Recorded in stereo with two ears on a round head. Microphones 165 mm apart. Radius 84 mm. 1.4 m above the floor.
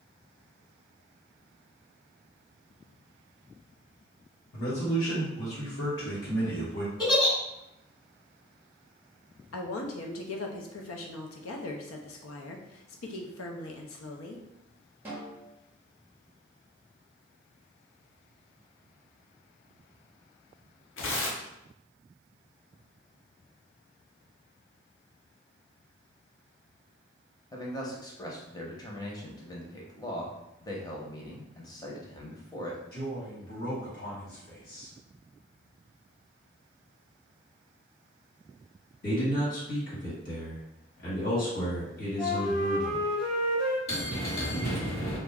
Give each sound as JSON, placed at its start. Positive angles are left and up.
{"t": 4.5, "sound": "a man speaking", "side_deg": 60, "distance_m": 1.2}
{"t": 7.0, "sound": "a giggle", "side_deg": 25, "distance_m": 1.7}
{"t": 9.5, "sound": "a woman speaking", "side_deg": 80, "distance_m": 0.5}
{"t": 15.1, "sound": "a snare drum", "side_deg": -10, "distance_m": 0.9}
{"t": 21.0, "sound": "tearing paper", "side_deg": 75, "distance_m": 0.6}
{"t": 27.5, "sound": "a man speaking", "side_deg": 20, "distance_m": 0.7}
{"t": 32.9, "sound": "a man speaking", "side_deg": 55, "distance_m": 1.5}
{"t": 39.0, "sound": "a man speaking", "side_deg": 50, "distance_m": 1.6}
{"t": 42.2, "sound": "a flute", "side_deg": -5, "distance_m": 1.0}
{"t": 43.9, "sound": "a bell", "side_deg": 35, "distance_m": 1.4}